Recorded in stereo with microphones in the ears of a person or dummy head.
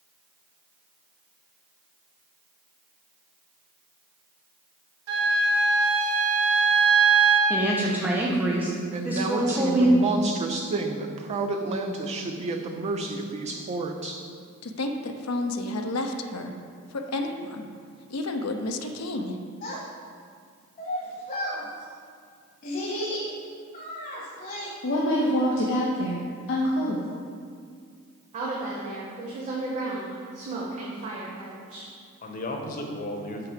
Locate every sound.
5.1 s a flute: 80° right, 1.0 m
7.5 s a woman speaking: 10° right (ahead or behind), 0.7 m
8.9 s a woman speaking: 40° right (ahead or behind), 0.6 m
14.6 s a woman speaking: 80° left, 0.7 m
19.6 s a child speaking: 50° left (ahead or behind), 1.1 m
24.8 s a woman speaking: 50° left (ahead or behind), 0.8 m
28.3 s a woman speaking: 45° right (ahead or behind), 0.9 m
32.2 s a man speaking: 50° left (ahead or behind), 0.9 m